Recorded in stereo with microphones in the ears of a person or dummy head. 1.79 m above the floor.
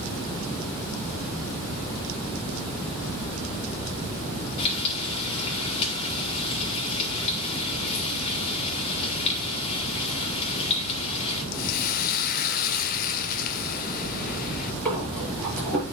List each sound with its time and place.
4.6 s frying: 35° left (ahead or behind), 1.8 m
11.5 s frying: 50° left (ahead or behind), 0.8 m
14.8 s breathing: 10° left (ahead or behind), 5.5 m